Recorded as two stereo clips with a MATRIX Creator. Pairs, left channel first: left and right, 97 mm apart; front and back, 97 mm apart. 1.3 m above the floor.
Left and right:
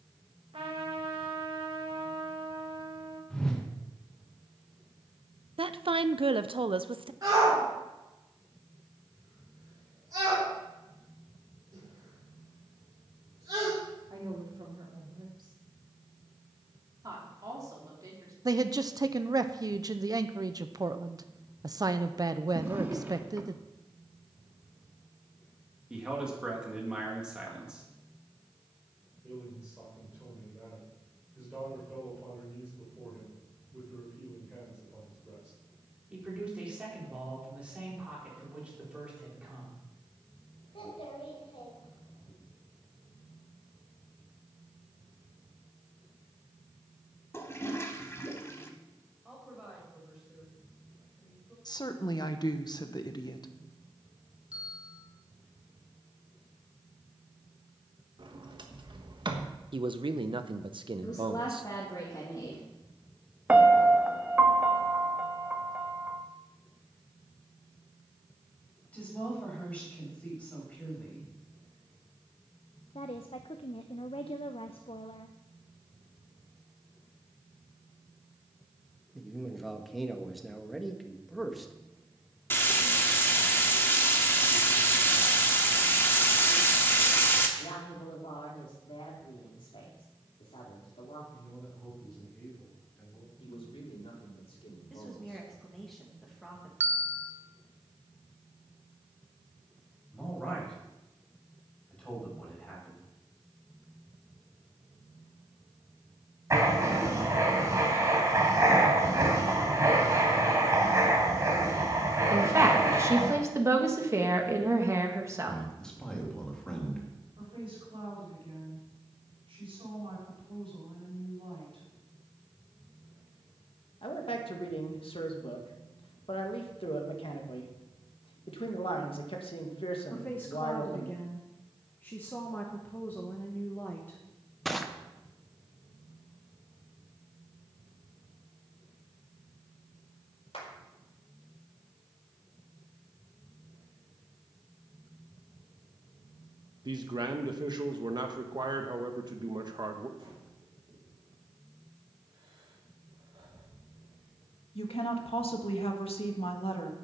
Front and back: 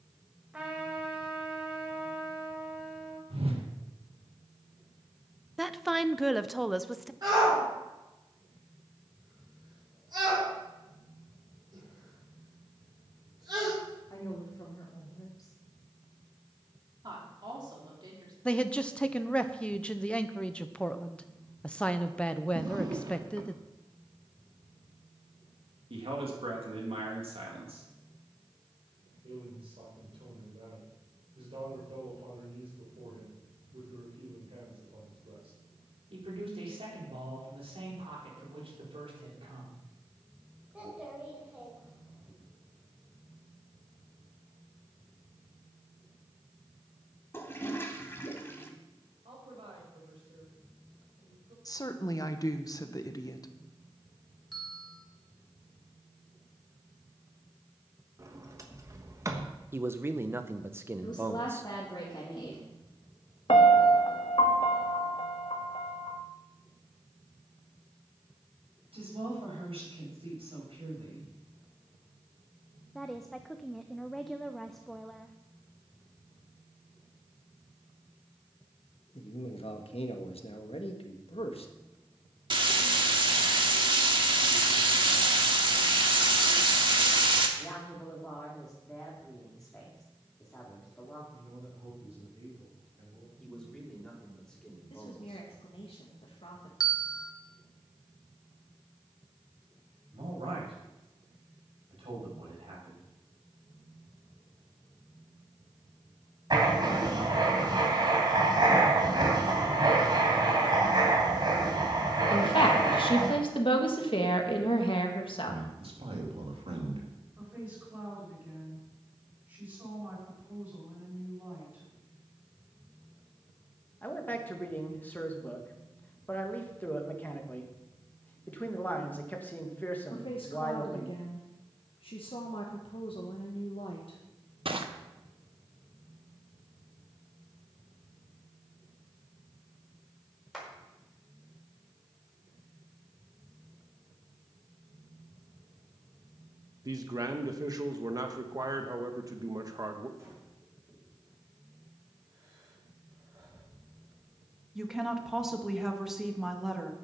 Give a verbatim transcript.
That fine girl of Tola's was... St They had just taken refuge in the anchorage of Portland. A sign of bad weather expected. He held his breath in admiring silence. Billy besought Antonio about it. His daughter fell upon her knees before him, with her appealing hands upon his breast. He produced a second ball from the same pocket from which the first had come. Good dirty pig. I'll provide for her, sir. Certainly I do, said the idiot. He was really nothing but skin and bones. It was the last bad break I made. Tis well for her she can sleep so purely. That is, by cooking it in a regular rice boiler. The human volcano is now ready to burst. The Onion Boulevard has bad breathing space. The suburbs below. You know that hope is an evil, Emerald. He was really nothing but skin and bones. This was mere exclamation, the froth of... All right. I told him what had happened. In fact, she placed the bogus affair in her hair herself. Spy upon a friend. Her face clouded again. She saw my proposal in a new light. I went back to reading Sir's book, but I leafed through it mechanically. Between the lines, I kept seeing fearsome, her face clouded again. She saw my proposal in a new light. These grand officials were not required, however, to do much hard work. You cannot possibly have received my letter.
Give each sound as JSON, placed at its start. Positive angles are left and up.
{"t": 0.5, "sound": "a trumpet", "azimuth_deg": -105, "distance_m": 1.9}
{"t": 3.3, "sound": "a whoosh", "azimuth_deg": 175, "distance_m": 1.3}
{"t": 5.6, "sound": "a woman speaking", "azimuth_deg": -90, "distance_m": 0.5}
{"t": 7.2, "sound": "a shout", "azimuth_deg": -140, "distance_m": 5.5}
{"t": 14.1, "sound": "a woman speaking", "azimuth_deg": -50, "distance_m": 3.0}
{"t": 17.0, "sound": "a woman speaking", "azimuth_deg": -140, "distance_m": 3.5}
{"t": 18.4, "sound": "a man speaking", "azimuth_deg": -75, "distance_m": 0.6}
{"t": 22.6, "sound": "a drawer", "azimuth_deg": -155, "distance_m": 1.0}
{"t": 25.9, "sound": "a man speaking", "azimuth_deg": -170, "distance_m": 2.0}
{"t": 29.2, "sound": "a man speaking", "azimuth_deg": 180, "distance_m": 5.0}
{"t": 36.1, "sound": "a man speaking", "azimuth_deg": -165, "distance_m": 4.5}
{"t": 40.7, "sound": "a child speaking", "azimuth_deg": 100, "distance_m": 3.0}
{"t": 47.3, "sound": "a toilet flushing", "azimuth_deg": 50, "distance_m": 1.3}
{"t": 49.2, "sound": "a woman speaking", "azimuth_deg": -175, "distance_m": 5.0}
{"t": 51.6, "sound": "a woman speaking", "azimuth_deg": 50, "distance_m": 1.0}
{"t": 54.5, "sound": "a bell", "azimuth_deg": -90, "distance_m": 3.0}
{"t": 58.2, "sound": "a sliding door", "azimuth_deg": -125, "distance_m": 1.2}
{"t": 59.7, "sound": "a man speaking", "azimuth_deg": -115, "distance_m": 0.8}
{"t": 61.0, "sound": "a woman speaking", "azimuth_deg": 45, "distance_m": 2.5}
{"t": 63.5, "sound": "a piano", "azimuth_deg": -15, "distance_m": 0.9}
{"t": 68.9, "sound": "a woman speaking", "azimuth_deg": 165, "distance_m": 7.0}
{"t": 73.0, "sound": "a woman speaking", "azimuth_deg": 85, "distance_m": 0.6}
{"t": 79.2, "sound": "a man speaking", "azimuth_deg": 0, "distance_m": 1.3}
{"t": 82.5, "sound": "frying", "azimuth_deg": 155, "distance_m": 1.4}
{"t": 87.6, "sound": "a woman speaking", "azimuth_deg": 80, "distance_m": 2.5}
{"t": 91.3, "sound": "a man speaking", "azimuth_deg": 180, "distance_m": 6.5}
{"t": 93.4, "sound": "a man speaking", "azimuth_deg": 80, "distance_m": 3.5}
{"t": 94.9, "sound": "a woman speaking", "azimuth_deg": 5, "distance_m": 1.6}
{"t": 96.8, "sound": "a bell", "azimuth_deg": 30, "distance_m": 1.3}
{"t": 100.1, "sound": "a man speaking", "azimuth_deg": 170, "distance_m": 6.5}
{"t": 106.5, "sound": "writing", "azimuth_deg": -145, "distance_m": 2.5}
{"t": 112.3, "sound": "a woman speaking", "azimuth_deg": -30, "distance_m": 1.6}
{"t": 115.5, "sound": "a man speaking", "azimuth_deg": 170, "distance_m": 3.0}
{"t": 117.4, "sound": "a woman speaking", "azimuth_deg": -120, "distance_m": 6.0}
{"t": 124.0, "sound": "a man speaking", "azimuth_deg": 70, "distance_m": 1.7}
{"t": 130.1, "sound": "a woman speaking", "azimuth_deg": 20, "distance_m": 1.2}
{"t": 134.7, "sound": "crushing", "azimuth_deg": 180, "distance_m": 0.9}
{"t": 140.5, "sound": "a clap", "azimuth_deg": 90, "distance_m": 4.5}
{"t": 146.8, "sound": "a man speaking", "azimuth_deg": -130, "distance_m": 1.1}
{"t": 150.2, "sound": "breathing", "azimuth_deg": -125, "distance_m": 3.5}
{"t": 154.8, "sound": "a woman speaking", "azimuth_deg": 95, "distance_m": 1.6}